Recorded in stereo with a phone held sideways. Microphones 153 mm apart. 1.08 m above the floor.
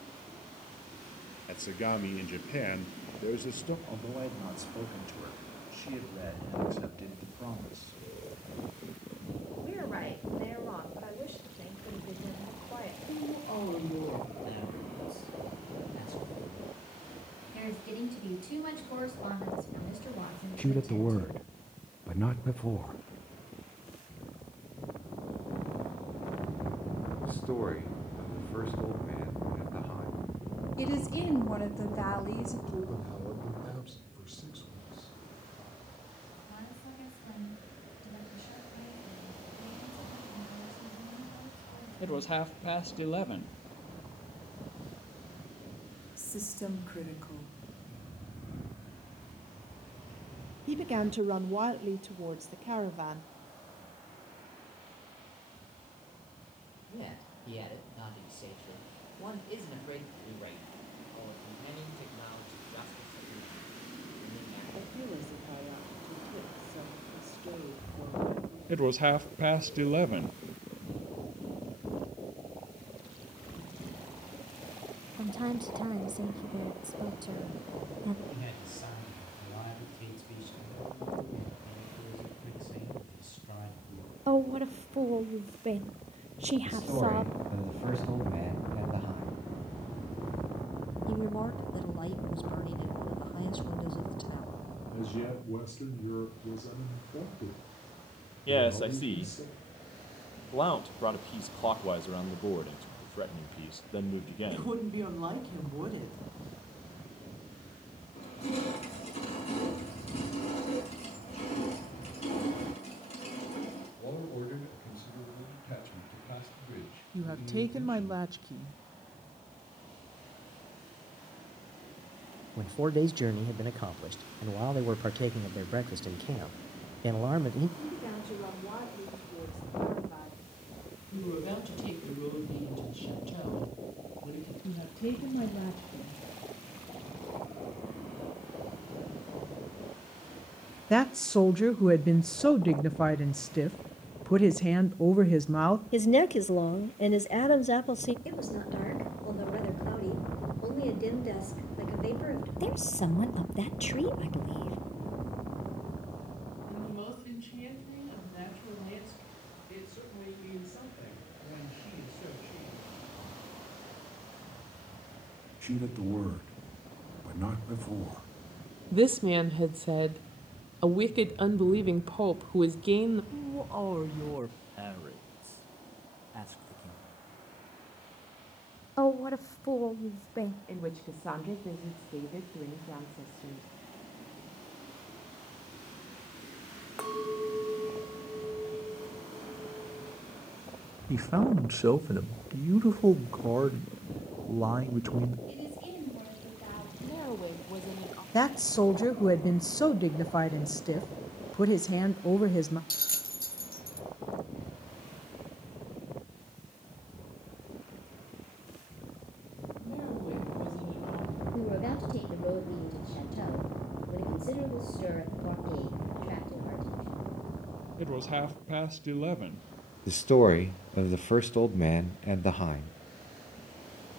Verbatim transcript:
At Sagami in Japan, there was a story. Although I had not spoken to her, she had read and accepted the promise. We're right, they're wrong, but I wish the thing could have been done more quietly. Who are your parents? That's all. There's getting to be too much correspondence for Mister Watson. Shoot at the word, but not before. Story of the first old man at the hive. It is in one of the valleys. Told them how I'd been absent for six weeks. It was half past eleven. System critical. He began to run wildly towards the caravan. Yet, he added, nodding sagely, one isn't afraid to be right. Or companion technology justice I feel as if I ought to hit some cascade for my... It was half past eleven. From time to time, Sankey Bear spoke to her. And he had the sound of wild Kate speech to her, and it was a quicksand with his stride. Oh, what a fool you've been. She has sobbed. Of the first old man at the hive. He remarked that a light was burning in one of the highest windows of the tower. As yet, Western Europe was uninfected. Yes, I see. Blount brought a piece clockwise around the board and took the threatening piece, then moved again. It wouldn't be unlike him, would it? Waller ordered a considerable detachment to pass the bridge. You have taken my latchkey. When four days' journey had been accomplished, and while they were partaking of their breakfast in camp, an alarm of... He began to run wildly towards the caravan. We were about to take the road leading to the chateau, when it could... You have taken my latchkey. That soldier who had been so dignified and stiff put his hand over his mouth. His neck is long, and his Adam's apple seemed... It was not dark, although rather cloudy, only a dim dusk, like a vapor of... There's someone up that tree, I believe. In the most enchanting of natural landscapes, it certainly means something when she is so cheap. Shoot at the word, but not before. This man had said, a wicked, unbelieving pope who has gained... Who are your parents? Asked the king. Oh, what a fool you've been. In which Cassandra visits David through his ancestors. He found himself in a beautiful garden lying between... It is in one of the valleys. Merowig was in an... That soldier who had been so dignified and stiff put his hand over his mouth. Merowig was in an... We were about to take the road leading to the chateau when a considerable stir at the blockade attracted our attention. It was half past eleven. The story of the first old man and the hind.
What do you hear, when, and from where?
1.5 s a man speaking: 60° left (ahead or behind), 0.8 m
3.9 s a man speaking: 20° right (ahead or behind), 3 m
9.6 s a woman speaking: 15° left (ahead or behind), 4.5 m
13.1 s a man speaking: 80° left, 3 m
17.5 s a woman speaking: 65° left (ahead or behind), 7 m
20.6 s a man speaking: 10° left (ahead or behind), 0.6 m
27.2 s a man speaking: 10° left (ahead or behind), 2.5 m
30.8 s a woman speaking: 20° left (ahead or behind), 2.5 m
32.7 s a man speaking: centre (ahead or behind), 5 m
36.5 s a woman speaking: 70° left (ahead or behind), 8 m
42.0 s a man speaking: 40° left (ahead or behind), 1.2 m
46.2 s a woman speaking: 15° left (ahead or behind), 2.5 m
50.7 s a woman speaking: 45° right (ahead or behind), 0.8 m
56.9 s a man speaking: 35° left (ahead or behind), 5 m
60.1 s a man speaking: 40° left (ahead or behind), 4.5 m
64.8 s a woman speaking: 45° right (ahead or behind), 2 m
68.7 s a man speaking: 60° right (ahead or behind), 0.7 m
75.2 s a woman speaking: 30° right (ahead or behind), 0.7 m
78.2 s a man speaking: 60° left (ahead or behind), 8 m
84.3 s a woman speaking: 45° right (ahead or behind), 0.9 m
86.7 s a man speaking: 40° right (ahead or behind), 3 m
91.1 s a woman speaking: 30° left (ahead or behind), 1.2 m
94.9 s a man speaking: 45° left (ahead or behind), 3 m
98.5 s a man speaking: 35° left (ahead or behind), 1.1 m
104.5 s a woman speaking: 30° right (ahead or behind), 3 m
108.2 s crushing: 45° left (ahead or behind), 7 m
114.0 s a man speaking: 70° left (ahead or behind), 5.5 m
117.1 s a woman speaking: 25° right (ahead or behind), 0.7 m
122.6 s a man speaking: 25° right (ahead or behind), 0.7 m
127.8 s a woman speaking: 25° left (ahead or behind), 3 m
131.1 s a woman speaking: 40° left (ahead or behind), 8.5 m
134.6 s a woman speaking: 65° left (ahead or behind), 1.5 m
140.9 s a woman speaking: 5° left (ahead or behind), 0.5 m
145.9 s a woman speaking: 50° left (ahead or behind), 0.6 m
148.2 s a woman speaking: 75° left (ahead or behind), 3.5 m
152.6 s a woman speaking: 50° left (ahead or behind), 0.9 m
156.7 s a woman speaking: 55° left (ahead or behind), 8.5 m
159.7 s a woman speaking: 70° left (ahead or behind), 5.5 m
165.6 s a man speaking: 15° right (ahead or behind), 2.5 m
168.9 s a woman speaking: 35° right (ahead or behind), 0.8 m
173.3 s a man speaking: 15° right (ahead or behind), 0.8 m
179.0 s a woman speaking: 20° left (ahead or behind), 0.7 m
180.7 s a woman speaking: 10° left (ahead or behind), 1.4 m
187.0 s a clink: centre (ahead or behind), 3 m
191.1 s a man speaking: 20° right (ahead or behind), 0.7 m
195.5 s a woman speaking: 50° left (ahead or behind), 5.5 m
197.0 s a woman speaking: 30° left (ahead or behind), 1.3 m
198.3 s a woman speaking: 25° left (ahead or behind), 0.9 m
202.9 s a bell: 70° left (ahead or behind), 1.0 m
209.8 s a woman speaking: 60° left (ahead or behind), 6.5 m
211.6 s a woman speaking: 75° left (ahead or behind), 1.9 m
218.0 s a man speaking: 55° right (ahead or behind), 1.0 m
220.1 s a man speaking: 50° left (ahead or behind), 0.8 m